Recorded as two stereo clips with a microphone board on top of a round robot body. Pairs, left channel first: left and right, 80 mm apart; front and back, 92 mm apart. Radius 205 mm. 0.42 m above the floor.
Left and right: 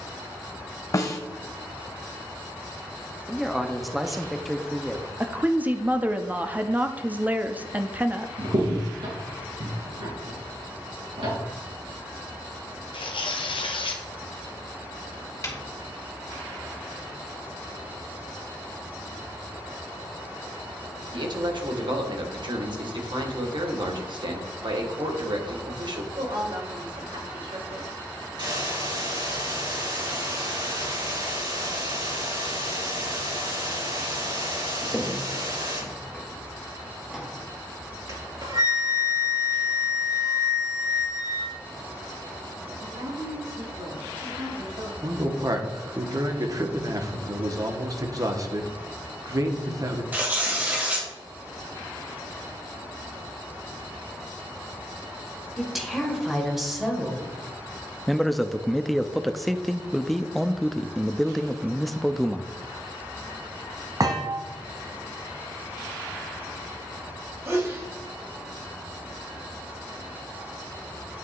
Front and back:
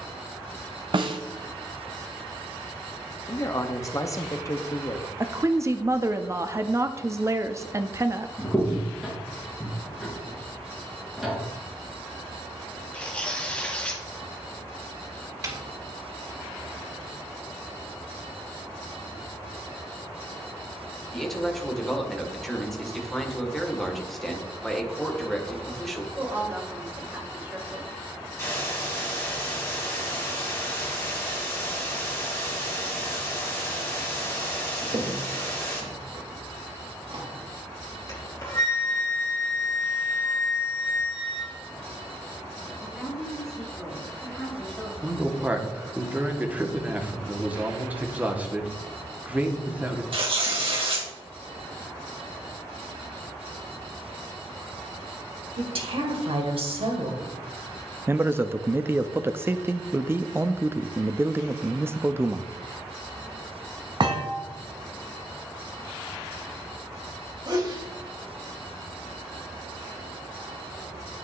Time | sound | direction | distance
0.9 | a snare drum | 145° left | 0.7 m
3.3 | a man speaking | straight ahead | 1.3 m
5.2 | a woman speaking | 145° right | 0.9 m
8.4 | a crack | 95° right | 4.5 m
12.9 | tearing paper | 80° left | 0.9 m
15.4 | a snare drum | 135° left | 2.5 m
21.1 | a man speaking | 85° right | 2 m
26.1 | a woman speaking | 110° right | 2.5 m
28.4 | a hiss | 65° right | 4 m
34.8 | a crack | 170° right | 2.5 m
38.1 | a flute | 55° right | 4 m
42.8 | a woman speaking | 85° right | 3.5 m
45.0 | a man speaking | 110° right | 1.7 m
50.1 | tearing paper | 160° right | 2.5 m
55.6 | a woman speaking | 175° right | 2.5 m
58.1 | a man speaking | straight behind | 0.8 m
64.0 | a thud | 140° right | 1.2 m
67.5 | a sneeze | 145° right | 3.5 m